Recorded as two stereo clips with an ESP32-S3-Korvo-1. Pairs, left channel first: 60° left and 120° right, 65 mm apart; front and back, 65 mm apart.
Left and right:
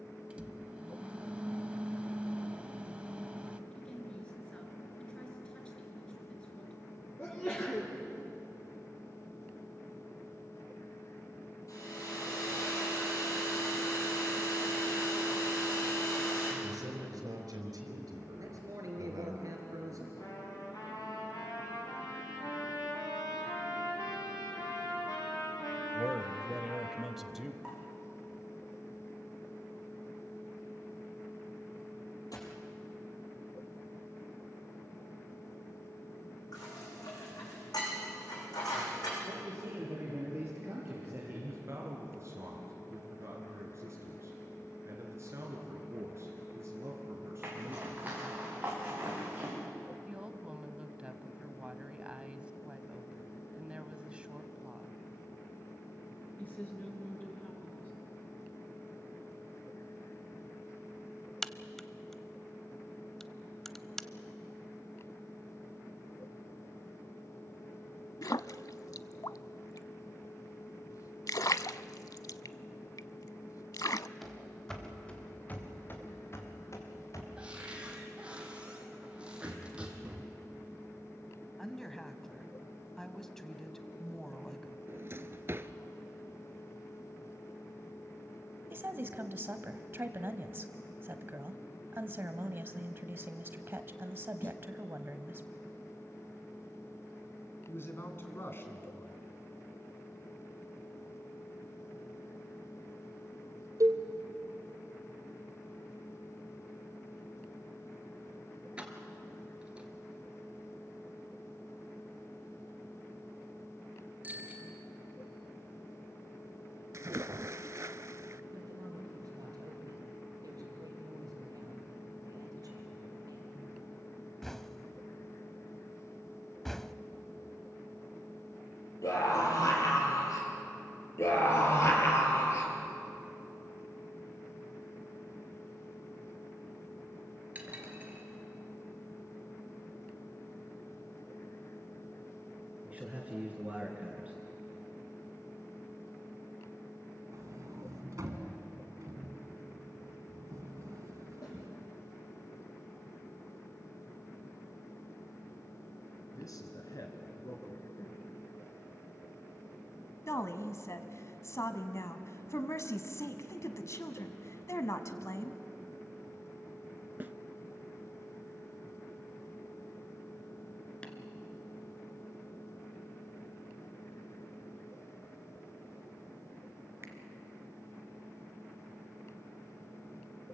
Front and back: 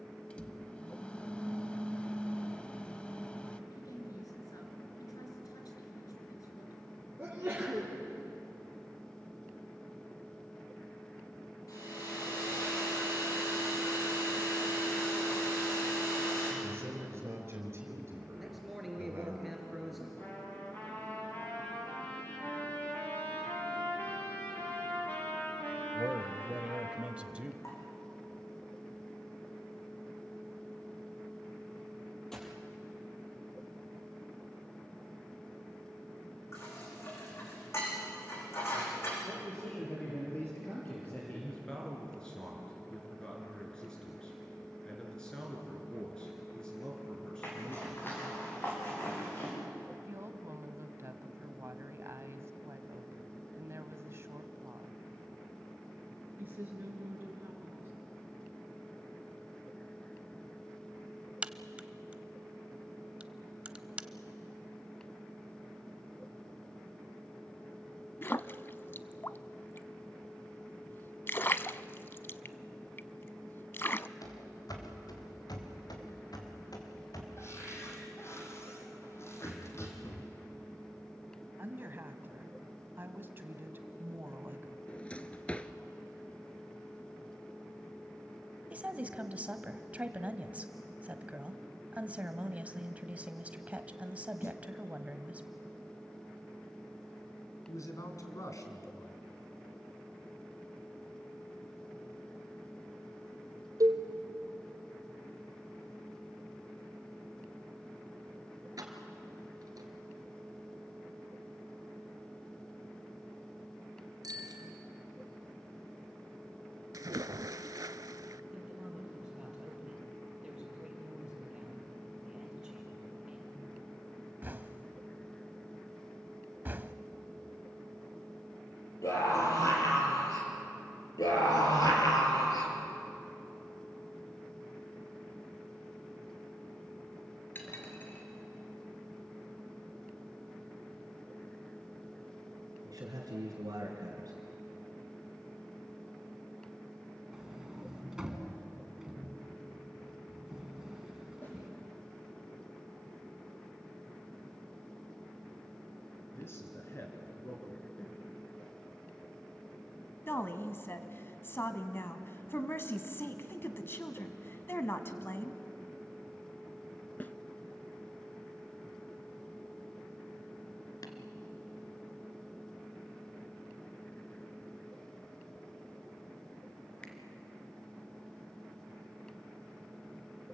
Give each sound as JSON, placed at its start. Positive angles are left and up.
{"t": 0.3, "sound": "a microwave", "azimuth_deg": -60, "distance_m": 1.0}
{"t": 3.7, "sound": "a woman speaking", "azimuth_deg": -15, "distance_m": 4.0}
{"t": 7.2, "sound": "a sneeze", "azimuth_deg": 115, "distance_m": 4.5}
{"t": 11.7, "sound": "a hair dryer", "azimuth_deg": 30, "distance_m": 7.0}
{"t": 16.6, "sound": "a man speaking", "azimuth_deg": -130, "distance_m": 4.5}
{"t": 18.4, "sound": "a man speaking", "azimuth_deg": -90, "distance_m": 3.5}
{"t": 20.2, "sound": "a trumpet", "azimuth_deg": 55, "distance_m": 6.5}
{"t": 25.9, "sound": "a man speaking", "azimuth_deg": 170, "distance_m": 0.9}
{"t": 27.6, "sound": "a pop", "azimuth_deg": -40, "distance_m": 6.5}
{"t": 32.3, "sound": "a gunshot", "azimuth_deg": 85, "distance_m": 4.0}
{"t": 36.5, "sound": "dishes clattering", "azimuth_deg": 45, "distance_m": 9.5}
{"t": 39.2, "sound": "a man speaking", "azimuth_deg": -60, "distance_m": 4.5}
{"t": 41.3, "sound": "a man speaking", "azimuth_deg": -75, "distance_m": 3.0}
{"t": 47.4, "sound": "a zipper", "azimuth_deg": -55, "distance_m": 9.5}
{"t": 50.0, "sound": "a woman speaking", "azimuth_deg": 175, "distance_m": 1.3}
{"t": 56.4, "sound": "a woman speaking", "azimuth_deg": 125, "distance_m": 3.5}
{"t": 61.4, "sound": "a crack", "azimuth_deg": 135, "distance_m": 0.6}
{"t": 68.2, "sound": "a splash", "azimuth_deg": 50, "distance_m": 0.5}
{"t": 74.2, "sound": "running footsteps", "azimuth_deg": -30, "distance_m": 4.5}
{"t": 77.4, "sound": "a cupboard door", "azimuth_deg": -45, "distance_m": 3.0}
{"t": 81.6, "sound": "a woman speaking", "azimuth_deg": 140, "distance_m": 1.6}
{"t": 84.9, "sound": "a drawer", "azimuth_deg": -70, "distance_m": 0.9}
{"t": 88.7, "sound": "a woman speaking", "azimuth_deg": -130, "distance_m": 1.3}
{"t": 94.4, "sound": "a snare drum", "azimuth_deg": 10, "distance_m": 0.7}
{"t": 97.7, "sound": "a man speaking", "azimuth_deg": 15, "distance_m": 3.0}
{"t": 103.8, "sound": "a cowbell", "azimuth_deg": -150, "distance_m": 1.9}
{"t": 108.8, "sound": "keys jangling", "azimuth_deg": 170, "distance_m": 2.5}
{"t": 114.2, "sound": "a bicycle bell", "azimuth_deg": 175, "distance_m": 3.0}
{"t": 116.9, "sound": "a splash", "azimuth_deg": -160, "distance_m": 0.6}
{"t": 118.5, "sound": "a woman speaking", "azimuth_deg": -100, "distance_m": 6.5}
{"t": 124.4, "sound": "knocking", "azimuth_deg": 145, "distance_m": 0.8}
{"t": 129.0, "sound": "a scream", "azimuth_deg": 35, "distance_m": 6.5}
{"t": 131.2, "sound": "a scream", "azimuth_deg": 15, "distance_m": 6.5}
{"t": 137.6, "sound": "dishes clattering", "azimuth_deg": -55, "distance_m": 3.5}
{"t": 142.8, "sound": "a man speaking", "azimuth_deg": 170, "distance_m": 3.0}
{"t": 147.3, "sound": "a sliding door", "azimuth_deg": -100, "distance_m": 2.5}
{"t": 151.4, "sound": "a snare drum", "azimuth_deg": 55, "distance_m": 8.0}
{"t": 156.3, "sound": "a man speaking", "azimuth_deg": 50, "distance_m": 3.5}
{"t": 160.3, "sound": "a woman speaking", "azimuth_deg": 40, "distance_m": 1.5}
{"t": 167.2, "sound": "a snare drum", "azimuth_deg": -60, "distance_m": 0.5}
{"t": 171.0, "sound": "tapping", "azimuth_deg": -10, "distance_m": 1.7}
{"t": 177.0, "sound": "a finger snap", "azimuth_deg": -75, "distance_m": 2.5}